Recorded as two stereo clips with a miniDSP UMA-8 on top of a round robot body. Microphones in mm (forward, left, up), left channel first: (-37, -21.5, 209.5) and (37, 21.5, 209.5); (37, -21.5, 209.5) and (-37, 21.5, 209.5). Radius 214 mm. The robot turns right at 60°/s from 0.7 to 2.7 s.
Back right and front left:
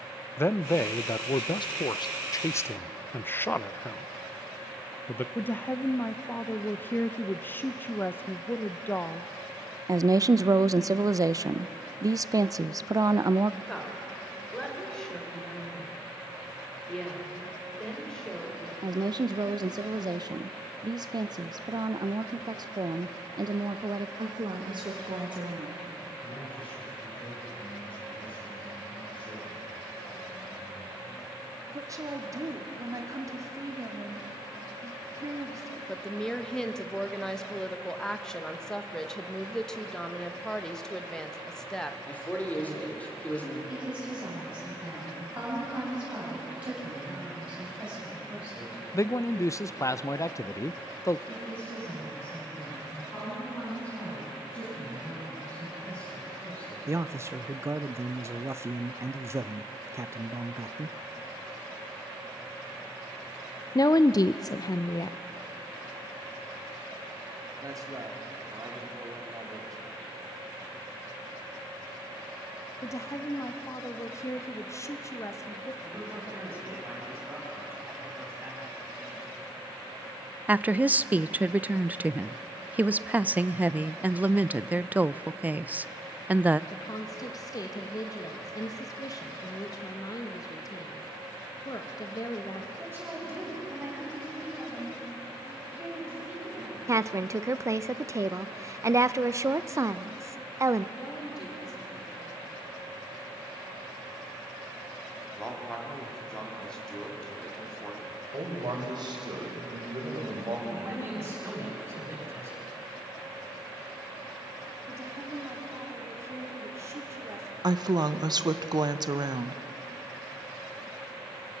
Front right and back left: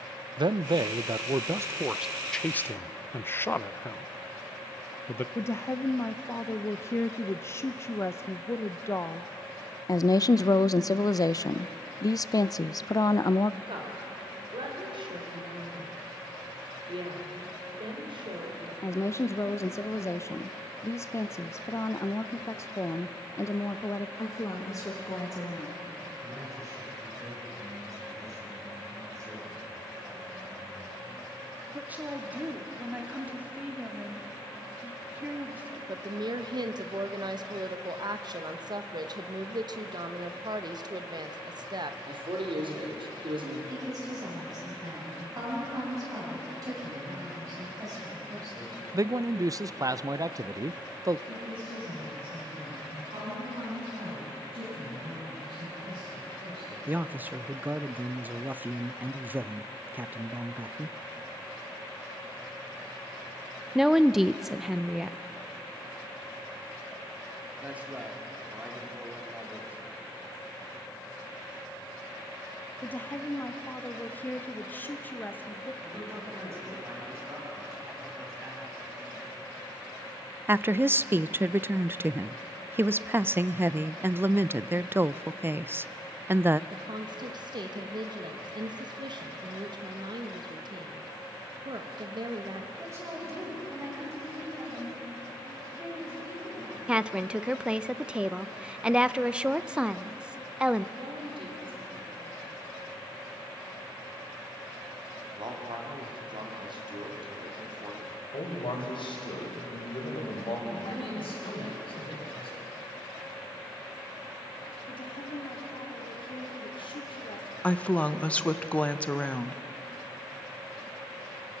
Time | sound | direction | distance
0.4 | a man speaking | 150° left | 0.6 m
5.3 | a woman speaking | 85° right | 0.6 m
9.9 | a woman speaking | 5° right | 0.6 m
13.7 | a woman speaking | 125° left | 3.5 m
18.8 | a woman speaking | 20° left | 0.8 m
24.2 | a woman speaking | 15° left | 1.9 m
26.2 | a man speaking | 160° right | 6.5 m
31.7 | a woman speaking | 80° left | 2.5 m
35.9 | a woman speaking | 125° left | 1.3 m
42.1 | a man speaking | 135° left | 3.5 m
43.7 | a woman speaking | 105° left | 7 m
48.9 | a man speaking | 175° left | 0.7 m
51.3 | a woman speaking | 145° left | 8 m
56.9 | a man speaking | 85° left | 0.6 m
63.8 | a woman speaking | 125° right | 0.6 m
67.6 | a man speaking | 80° left | 2.5 m
72.8 | a woman speaking | 95° right | 1.4 m
75.8 | a man speaking | 90° left | 8 m
80.5 | a woman speaking | 95° left | 0.5 m
86.7 | a woman speaking | 170° left | 1.5 m
92.7 | a woman speaking | 95° left | 9 m
96.9 | a woman speaking | 75° left | 0.7 m
101.0 | a woman speaking | 165° left | 3 m
105.4 | a man speaking | 130° left | 3.5 m
108.3 | a man speaking | 10° right | 4.5 m
110.7 | a man speaking | 30° right | 7.5 m
114.9 | a woman speaking | 30° right | 3 m
117.6 | a woman speaking | 40° left | 1.0 m